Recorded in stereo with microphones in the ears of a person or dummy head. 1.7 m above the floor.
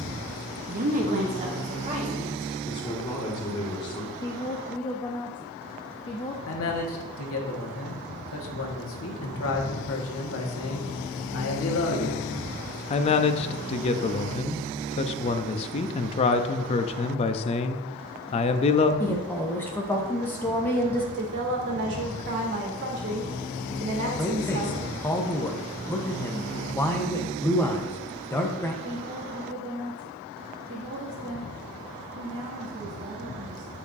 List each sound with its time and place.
0.7 s a woman speaking: 45° right (ahead or behind), 0.7 m; by 2.5 s 25° right (ahead or behind), 2.5 m
2.6 s a man speaking: 20° left (ahead or behind), 1.8 m
4.2 s a woman speaking: 20° left (ahead or behind), 0.6 m
6.5 s a man speaking: 75° left (ahead or behind), 1.4 m
12.9 s a man speaking: 30° left (ahead or behind), 0.5 m
19.0 s a woman speaking: 15° left (ahead or behind), 1.0 m
21.1 s a woman speaking: 65° right (ahead or behind), 2.0 m
24.2 s a man speaking: 15° left (ahead or behind), 0.8 m
28.8 s a woman speaking: 55° right (ahead or behind), 1.5 m